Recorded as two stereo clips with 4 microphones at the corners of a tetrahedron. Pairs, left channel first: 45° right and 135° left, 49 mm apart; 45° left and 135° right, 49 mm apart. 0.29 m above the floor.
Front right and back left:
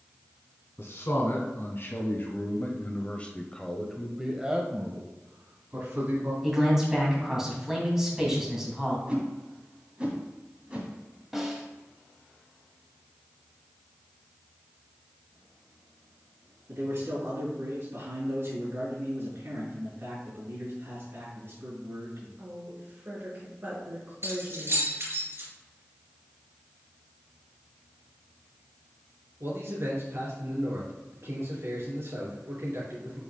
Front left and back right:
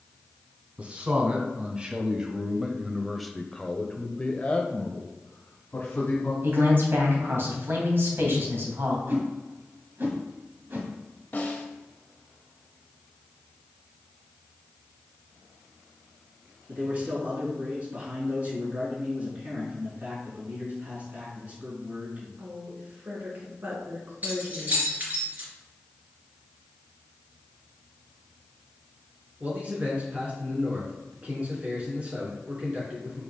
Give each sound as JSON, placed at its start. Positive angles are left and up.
{"t": 0.8, "sound": "a man speaking", "azimuth_deg": -75, "distance_m": 2.0}
{"t": 6.4, "sound": "a man speaking", "azimuth_deg": -145, "distance_m": 2.5}
{"t": 9.1, "sound": "a whoosh", "azimuth_deg": -165, "distance_m": 2.0}
{"t": 11.3, "sound": "a snare drum", "azimuth_deg": 55, "distance_m": 1.6}
{"t": 16.7, "sound": "a man speaking", "azimuth_deg": 170, "distance_m": 3.5}
{"t": 22.4, "sound": "a woman speaking", "azimuth_deg": 180, "distance_m": 3.5}
{"t": 24.2, "sound": "keys jangling", "azimuth_deg": 170, "distance_m": 3.5}
{"t": 29.4, "sound": "a man speaking", "azimuth_deg": 165, "distance_m": 3.5}